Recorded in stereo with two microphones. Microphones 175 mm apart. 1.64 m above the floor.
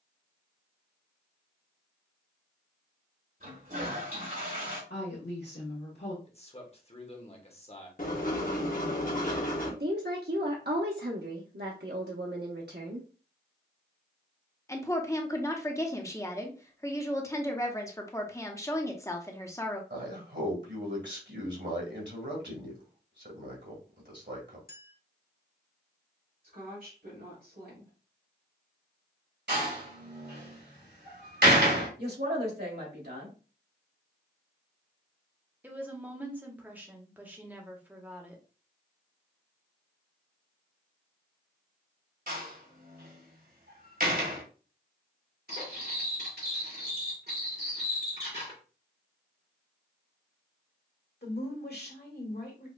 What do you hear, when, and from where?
3.4 s a toilet flushing: 60° right (ahead or behind), 2.5 m
4.9 s a woman speaking: 75° left (ahead or behind), 1.1 m
6.2 s a man speaking: 35° left (ahead or behind), 1.0 m
8.0 s writing: 50° left (ahead or behind), 1.0 m
9.8 s a woman speaking: 70° right (ahead or behind), 0.7 m
14.7 s a woman speaking: 15° left (ahead or behind), 0.8 m
19.9 s a man speaking: 85° right, 1.8 m
24.7 s a clink: 60° left (ahead or behind), 1.3 m
26.4 s a woman speaking: 70° right (ahead or behind), 2.5 m
29.5 s a door slam: 75° right (ahead or behind), 1.8 m
32.0 s a woman speaking: 70° right (ahead or behind), 1.6 m
35.6 s a woman speaking: 10° right (ahead or behind), 0.9 m
42.3 s a door slam: 55° right (ahead or behind), 1.2 m
45.5 s cutlery clinking: 65° right (ahead or behind), 2.5 m
51.2 s a woman speaking: 70° left (ahead or behind), 1.4 m